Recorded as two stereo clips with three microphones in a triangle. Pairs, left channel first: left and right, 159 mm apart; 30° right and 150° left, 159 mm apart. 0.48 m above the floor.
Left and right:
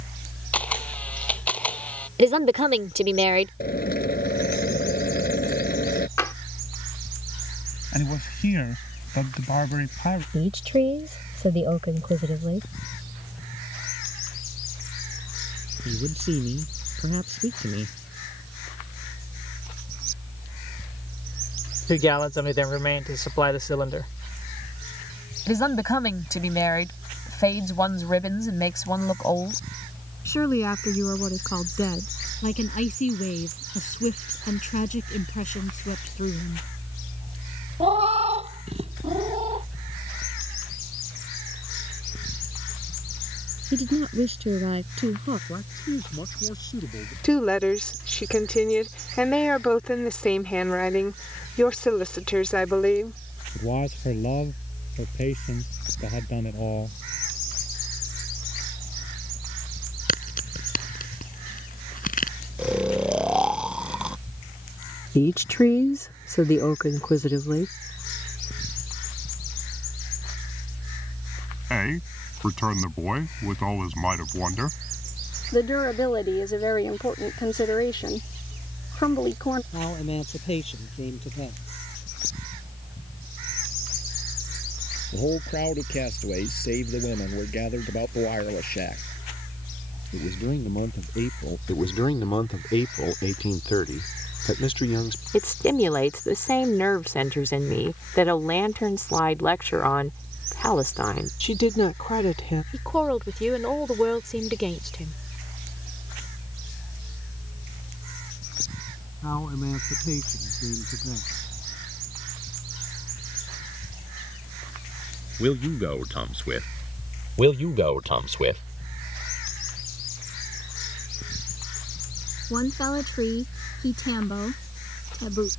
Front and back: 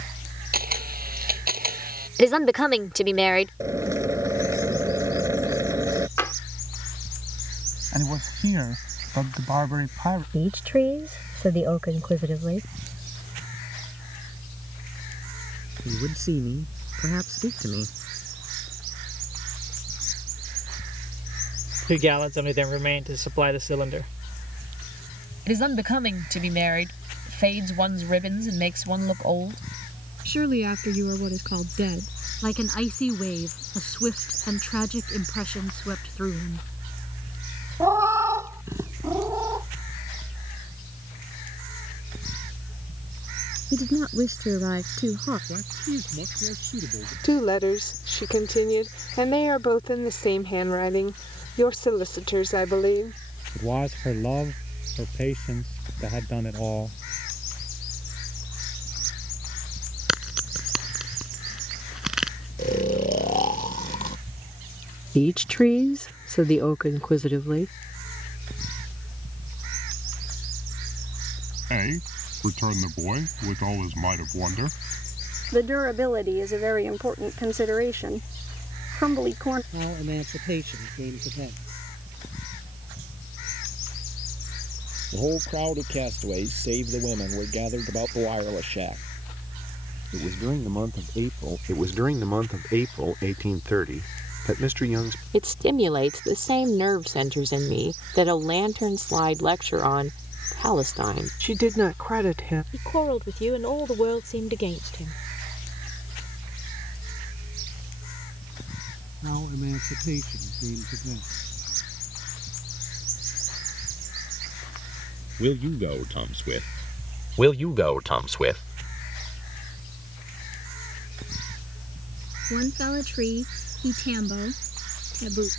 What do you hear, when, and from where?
0.5 s a camera shutter: 170° left
2.2 s a woman speaking: 120° right
3.6 s a drill: 80° left
6.2 s tapping: 30° left
7.9 s a man speaking: 90° left
10.3 s a woman speaking: 130° right
15.8 s a man speaking: 140° right
21.9 s a man speaking: 145° left
25.5 s a woman speaking: 160° left
30.2 s a woman speaking: 160° left
32.4 s a woman speaking: 55° left
37.8 s a cat meowing: 135° right
43.7 s a woman speaking: 140° right
45.5 s a man speaking: 155° left
47.2 s a woman speaking: 10° left
53.5 s a man speaking: 55° left
60.1 s a crack: 65° left
62.6 s snoring: 5° right
65.2 s a woman speaking: 45° left
71.7 s a man speaking: 175° right
75.5 s a woman speaking: 105° left
79.7 s a man speaking: 140° left
85.1 s a man speaking: 100° left
90.1 s a man speaking: 80° left
91.7 s a man speaking: 85° left
95.3 s a woman speaking: 155° left
101.4 s a woman speaking: 80° left
102.7 s a woman speaking: straight ahead
109.2 s a man speaking: 165° left
115.4 s a man speaking: 170° right
117.4 s a man speaking: 115° right
122.5 s a woman speaking: 155° left